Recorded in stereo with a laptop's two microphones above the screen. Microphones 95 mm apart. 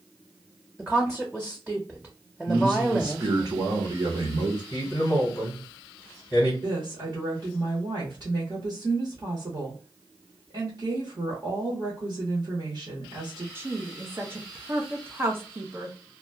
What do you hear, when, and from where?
0.8 s a woman speaking: 5° right (ahead or behind), 0.7 m
2.5 s a man speaking: 45° right (ahead or behind), 0.9 m
4.7 s a man speaking: 40° left (ahead or behind), 1.0 m
6.6 s a woman speaking: 40° right (ahead or behind), 1.0 m
13.6 s a woman speaking: 25° right (ahead or behind), 0.5 m